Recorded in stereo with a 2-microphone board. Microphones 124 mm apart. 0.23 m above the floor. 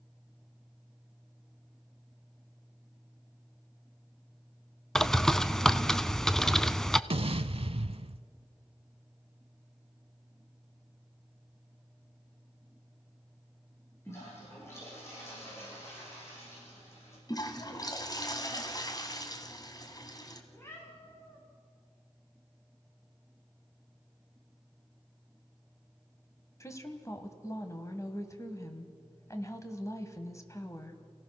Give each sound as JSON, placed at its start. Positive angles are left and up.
{"t": 5.0, "sound": "a bird", "side_deg": 5, "distance_m": 0.5}
{"t": 7.1, "sound": "an explosion", "side_deg": -55, "distance_m": 0.6}
{"t": 14.1, "sound": "a toilet flushing", "side_deg": 20, "distance_m": 9.0}
{"t": 17.3, "sound": "a toilet flushing", "side_deg": 35, "distance_m": 1.9}
{"t": 20.5, "sound": "a cat meowing", "side_deg": 20, "distance_m": 7.0}
{"t": 26.6, "sound": "a woman speaking", "side_deg": 25, "distance_m": 1.7}